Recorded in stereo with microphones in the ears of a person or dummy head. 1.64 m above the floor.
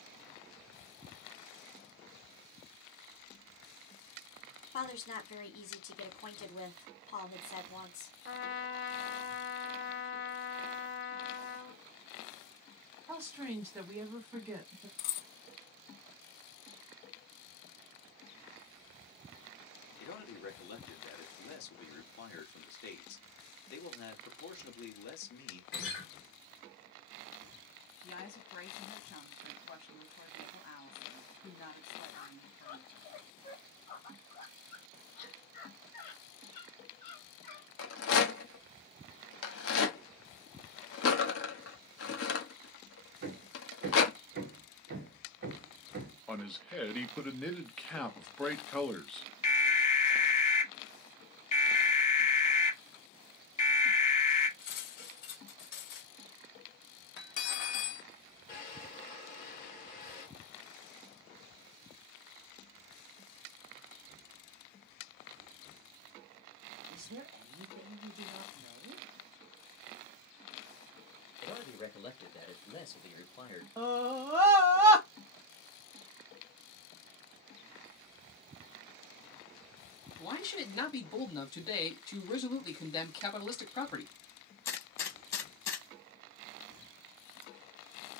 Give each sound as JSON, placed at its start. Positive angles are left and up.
{"t": 4.7, "sound": "a woman speaking", "side_deg": 45, "distance_m": 1.7}
{"t": 8.2, "sound": "a trumpet", "side_deg": 65, "distance_m": 1.6}
{"t": 13.1, "sound": "a woman speaking", "side_deg": -10, "distance_m": 1.3}
{"t": 15.0, "sound": "a dropped coin", "side_deg": 60, "distance_m": 1.7}
{"t": 20.0, "sound": "a man speaking", "side_deg": 65, "distance_m": 1.5}
{"t": 25.7, "sound": "a guitar", "side_deg": 60, "distance_m": 1.4}
{"t": 28.0, "sound": "a woman speaking", "side_deg": 50, "distance_m": 1.2}
{"t": 32.1, "sound": "a squeak", "side_deg": 40, "distance_m": 1.4}
{"t": 37.8, "sound": "a rattle", "side_deg": 75, "distance_m": 0.9}
{"t": 43.2, "sound": "hammering", "side_deg": -60, "distance_m": 0.9}
{"t": 46.3, "sound": "a man speaking", "side_deg": 0, "distance_m": 0.6}
{"t": 49.4, "sound": "an alarm", "side_deg": 45, "distance_m": 1.6}
{"t": 54.6, "sound": "cutlery clinking", "side_deg": 55, "distance_m": 2.0}
{"t": 57.2, "sound": "cutlery clinking", "side_deg": 60, "distance_m": 1.3}
{"t": 58.5, "sound": "a drawer", "side_deg": 50, "distance_m": 1.9}
{"t": 66.9, "sound": "a man speaking", "side_deg": -65, "distance_m": 0.7}
{"t": 71.4, "sound": "a man speaking", "side_deg": 30, "distance_m": 0.9}
{"t": 73.8, "sound": "a scream", "side_deg": -15, "distance_m": 0.6}
{"t": 80.2, "sound": "a man speaking", "side_deg": 25, "distance_m": 1.0}
{"t": 84.7, "sound": "a gunshot", "side_deg": 20, "distance_m": 1.0}